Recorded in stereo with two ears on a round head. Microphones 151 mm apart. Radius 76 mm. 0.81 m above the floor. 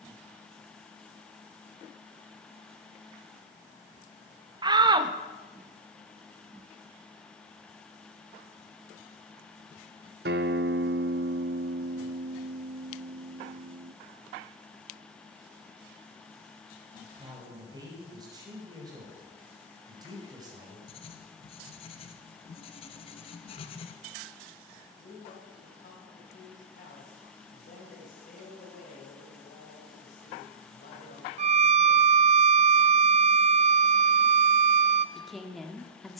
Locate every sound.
4.6 s a shout: 30° right (ahead or behind), 1.0 m
10.2 s a guitar: 65° right (ahead or behind), 0.8 m
17.2 s a man speaking: 25° right (ahead or behind), 4.5 m
20.9 s writing: 35° left (ahead or behind), 1.2 m
24.7 s a man speaking: 55° left (ahead or behind), 5 m
31.4 s a violin: 45° right (ahead or behind), 0.6 m
35.1 s a woman speaking: centre (ahead or behind), 1.7 m